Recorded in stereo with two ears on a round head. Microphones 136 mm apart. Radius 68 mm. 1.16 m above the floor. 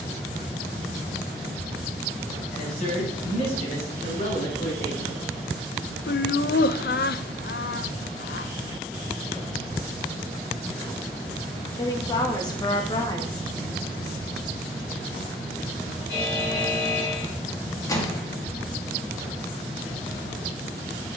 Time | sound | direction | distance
2.5 | a man speaking | 60° left (ahead or behind) | 7 m
6.1 | laughter | 65° left (ahead or behind) | 0.7 m
11.8 | a woman speaking | 25° left (ahead or behind) | 2 m
16.1 | a buzzer | 70° left (ahead or behind) | 7 m
17.9 | a microwave | 25° left (ahead or behind) | 2 m